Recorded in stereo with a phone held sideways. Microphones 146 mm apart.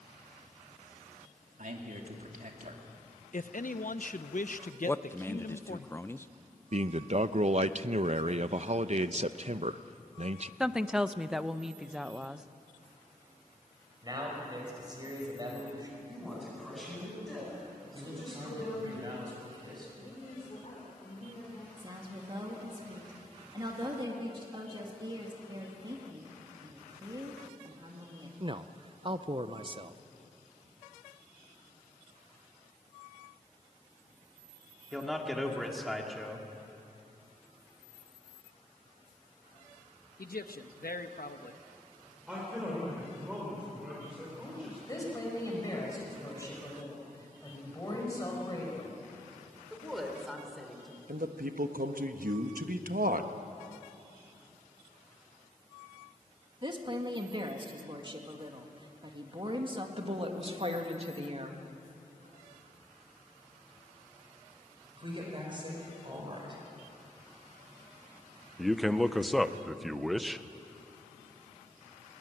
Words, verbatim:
I am here to protect her. If anyone should wish to get what the kingdom his two cronies? Being the doggerel itinerary of a holiday in September. nineteen Something tells me that we'll meet these outlaws. Now commenced a series of evolution. You want to crush you to death. So just how they bring down this. Sounds were low and sweet. And although they reached Ojo's ears very faintly, grew and harmonious. No, I'll pour it myself. He'll not get over it, Sideshow. Egyptians, very probably. I've been away This plainly embarrasses worship and he bore himself bravely. The woods on Sennington. And the people come to you to be taught. This plainly embarrassed his lordship a little, but he bore himself. The bullet was fired into the air. We get back safe, all right. You can look us up if you wish.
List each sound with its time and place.
1.6 s a man speaking: 65° right (ahead or behind), 2.5 m
3.3 s a man speaking: 65° left (ahead or behind), 0.7 m
4.9 s a man speaking: 15° left (ahead or behind), 0.6 m
6.7 s a man speaking: 50° right (ahead or behind), 0.6 m
10.6 s a woman speaking: 5° right (ahead or behind), 0.6 m
14.0 s a man speaking: 30° right (ahead or behind), 4.5 m
16.1 s a man speaking: centre (ahead or behind), 9.5 m
17.9 s a man speaking: 30° right (ahead or behind), 6.5 m
20.0 s a woman speaking: 40° left (ahead or behind), 3.5 m
21.8 s a woman speaking: 30° right (ahead or behind), 2 m
28.4 s a man speaking: 35° right (ahead or behind), 0.6 m
34.9 s a man speaking: centre (ahead or behind), 2.5 m
40.2 s a man speaking: 90° left, 1.0 m
42.3 s a man speaking: 10° right (ahead or behind), 4 m
44.9 s a woman speaking: 25° left (ahead or behind), 4.5 m
49.7 s a woman speaking: centre (ahead or behind), 3.5 m
51.1 s a man speaking: 75° right (ahead or behind), 1.1 m
56.6 s a woman speaking: 35° right (ahead or behind), 1.9 m
60.0 s a woman speaking: 40° right (ahead or behind), 1.8 m
65.0 s a woman speaking: 35° right (ahead or behind), 5.5 m
68.6 s a man speaking: centre (ahead or behind), 0.6 m